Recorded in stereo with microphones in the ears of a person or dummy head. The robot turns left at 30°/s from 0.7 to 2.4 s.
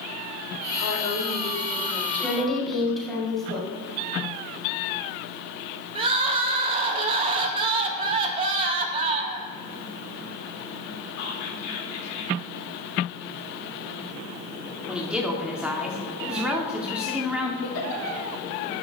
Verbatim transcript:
Trinity Beamed from the School. When he did open his eyes, his relatives were sitting around with him.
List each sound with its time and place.
0.8 s a woman speaking: 65° left, 2 m; by 2.9 s 20° left, 2 m
2.1 s a woman speaking: 15° left (ahead or behind), 1.9 m; by 3.7 s 5° left (ahead or behind), 1.9 m
6.0 s crying: 30° right (ahead or behind), 0.6 m
11.2 s whispering: 65° left (ahead or behind), 1.3 m
14.9 s a woman speaking: 10° right (ahead or behind), 0.9 m
17.6 s a giggle: 80° left, 1.6 m